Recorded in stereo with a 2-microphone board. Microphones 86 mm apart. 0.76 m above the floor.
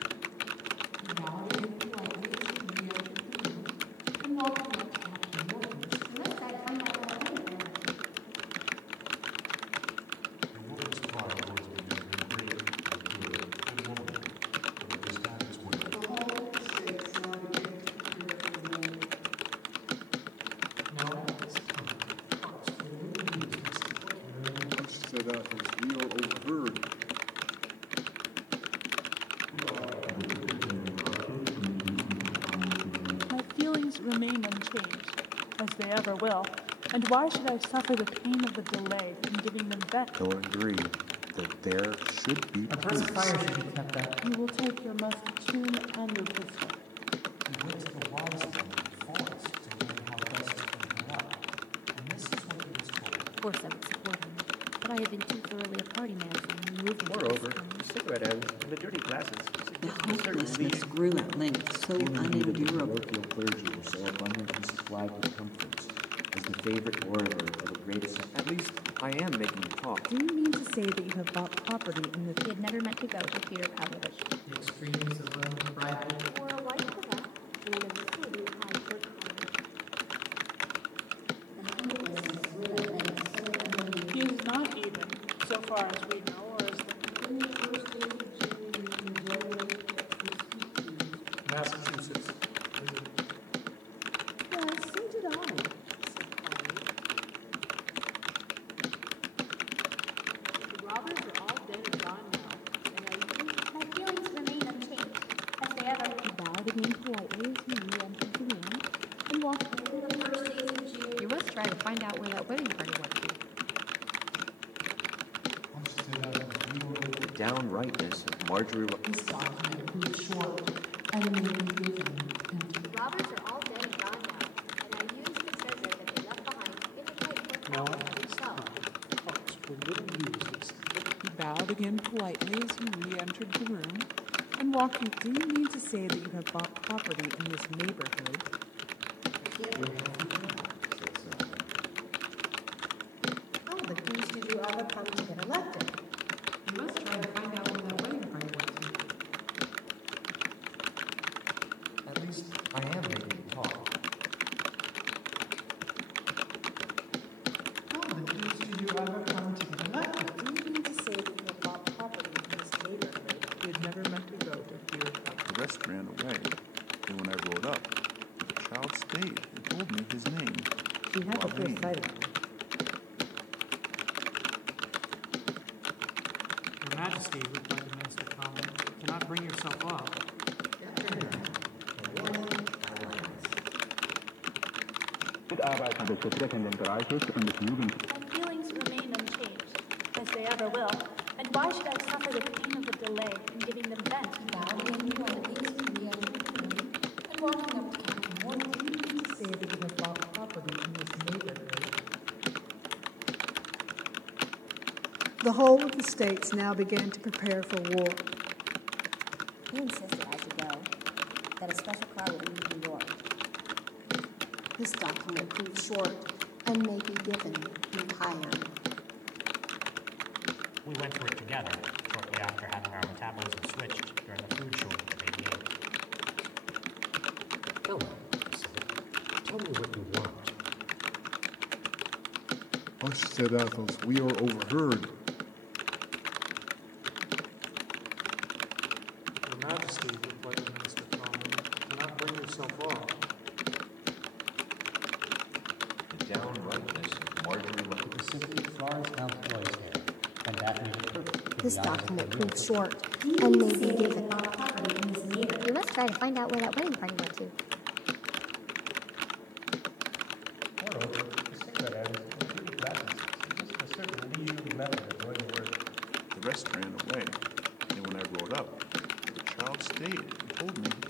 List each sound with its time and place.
1.0 s a woman speaking: 10° left (ahead or behind), 7.5 m
6.1 s a woman speaking: 55° left (ahead or behind), 7.5 m
10.5 s a man speaking: 40° right (ahead or behind), 6 m
15.9 s a woman speaking: 60° left (ahead or behind), 6.5 m
20.9 s a man speaking: 45° right (ahead or behind), 7 m
24.8 s a man speaking: 40° right (ahead or behind), 1.4 m
29.5 s a man speaking: 50° left (ahead or behind), 8.5 m
33.3 s a woman speaking: 50° left (ahead or behind), 0.7 m
40.2 s a man speaking: 50° right (ahead or behind), 0.7 m
42.7 s a man speaking: 35° left (ahead or behind), 4 m
44.2 s a woman speaking: 70° left (ahead or behind), 1.1 m
47.5 s a man speaking: 55° left (ahead or behind), 6 m
53.4 s a woman speaking: 15° left (ahead or behind), 0.9 m
57.1 s a man speaking: 25° left (ahead or behind), 1.4 m
59.8 s a woman speaking: 5° left (ahead or behind), 1.7 m
62.0 s a man speaking: 30° left (ahead or behind), 1.6 m
68.3 s a man speaking: 20° left (ahead or behind), 1.0 m
70.1 s a woman speaking: 15° right (ahead or behind), 0.6 m
72.5 s a woman speaking: 10° right (ahead or behind), 0.9 m
74.5 s a man speaking: 80° left, 9 m
76.3 s a woman speaking: 30° right (ahead or behind), 2 m
81.6 s a woman speaking: 35° right (ahead or behind), 7 m
84.1 s a woman speaking: 75° left (ahead or behind), 1.6 m
87.0 s a woman speaking: 55° right (ahead or behind), 9.5 m
91.5 s a woman speaking: 40° left (ahead or behind), 4 m
94.5 s a woman speaking: 55° left (ahead or behind), 1.5 m
100.7 s a woman speaking: 20° right (ahead or behind), 1.8 m
103.7 s a woman speaking: 30° left (ahead or behind), 2.5 m
106.2 s a woman speaking: 55° left (ahead or behind), 0.6 m
109.7 s a woman speaking: 80° left, 8 m
111.2 s a woman speaking: 10° right (ahead or behind), 1.4 m
115.7 s a man speaking: 50° left (ahead or behind), 7.5 m
117.2 s a man speaking: 40° left (ahead or behind), 1.1 m
119.1 s a woman speaking: 15° right (ahead or behind), 6 m
122.8 s a woman speaking: 30° left (ahead or behind), 3 m
127.7 s a man speaking: 65° left (ahead or behind), 2.5 m
131.2 s a woman speaking: 10° left (ahead or behind), 0.6 m
135.2 s a woman speaking: 20° left (ahead or behind), 0.7 m
139.4 s a man speaking: 55° left (ahead or behind), 9.5 m
143.7 s a woman speaking: 45° left (ahead or behind), 3 m
146.7 s a woman speaking: 10° left (ahead or behind), 6.5 m
152.1 s a man speaking: 65° left (ahead or behind), 4.5 m
157.9 s a woman speaking: 15° left (ahead or behind), 5 m
160.4 s a woman speaking: 55° right (ahead or behind), 1.9 m
163.6 s a woman speaking: 15° right (ahead or behind), 2.0 m
165.5 s a man speaking: 35° right (ahead or behind), 0.6 m
171.1 s a man speaking: 10° right (ahead or behind), 1.1 m
176.8 s a man speaking: 15° left (ahead or behind), 2 m
180.8 s a man speaking: 40° right (ahead or behind), 9.5 m
185.5 s a man speaking: 40° left (ahead or behind), 0.6 m
188.1 s a woman speaking: 25° right (ahead or behind), 2.5 m
194.4 s a woman speaking: 45° right (ahead or behind), 5.5 m
198.7 s a woman speaking: 5° right (ahead or behind), 3 m
205.4 s a woman speaking: 30° right (ahead or behind), 0.7 m
209.7 s a woman speaking: 30° right (ahead or behind), 1.2 m
214.8 s a woman speaking: 40° left (ahead or behind), 1.5 m
220.8 s a man speaking: 25° left (ahead or behind), 2 m
227.8 s a man speaking: 65° right (ahead or behind), 1.7 m
233.0 s a man speaking: 40° left (ahead or behind), 0.7 m
239.5 s a man speaking: 55° right (ahead or behind), 1.9 m
246.1 s a man speaking: 80° left, 3.5 m
248.1 s a man speaking: 65° right (ahead or behind), 2.0 m
251.6 s a woman speaking: 40° left (ahead or behind), 0.8 m
253.2 s a woman speaking: 75° left (ahead or behind), 9 m
255.7 s a woman speaking: 40° left (ahead or behind), 0.7 m
260.8 s a man speaking: 40° left (ahead or behind), 3.5 m
266.3 s a man speaking: centre (ahead or behind), 1.2 m